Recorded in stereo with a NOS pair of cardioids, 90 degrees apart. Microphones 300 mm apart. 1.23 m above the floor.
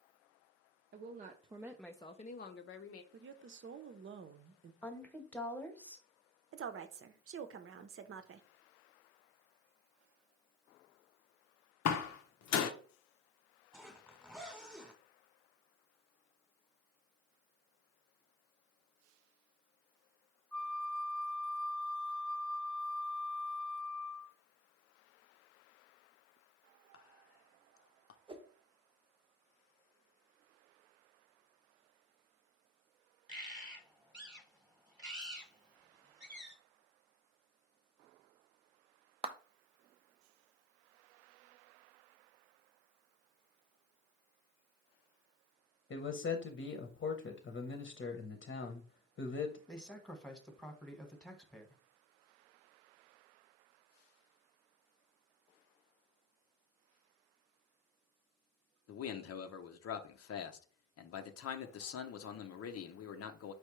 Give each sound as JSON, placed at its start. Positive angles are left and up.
{"t": 0.9, "sound": "a woman speaking", "azimuth_deg": -40, "distance_m": 0.7}
{"t": 3.1, "sound": "a woman speaking", "azimuth_deg": -40, "distance_m": 0.7}
{"t": 4.8, "sound": "a woman speaking", "azimuth_deg": 5, "distance_m": 1.1}
{"t": 6.5, "sound": "a woman speaking", "azimuth_deg": -45, "distance_m": 0.8}
{"t": 11.8, "sound": "a door slam", "azimuth_deg": 60, "distance_m": 0.8}
{"t": 13.7, "sound": "a zipper", "azimuth_deg": 0, "distance_m": 1.4}
{"t": 20.5, "sound": "a flute", "azimuth_deg": -5, "distance_m": 1.3}
{"t": 26.9, "sound": "whispering", "azimuth_deg": 50, "distance_m": 0.8}
{"t": 28.3, "sound": "a whoosh", "azimuth_deg": -15, "distance_m": 0.9}
{"t": 33.3, "sound": "a bird", "azimuth_deg": -5, "distance_m": 1.3}
{"t": 39.2, "sound": "a clap", "azimuth_deg": -20, "distance_m": 0.6}
{"t": 45.9, "sound": "a man speaking", "azimuth_deg": 40, "distance_m": 1.0}
{"t": 49.7, "sound": "a man speaking", "azimuth_deg": 0, "distance_m": 1.3}
{"t": 58.9, "sound": "a man speaking", "azimuth_deg": 55, "distance_m": 0.7}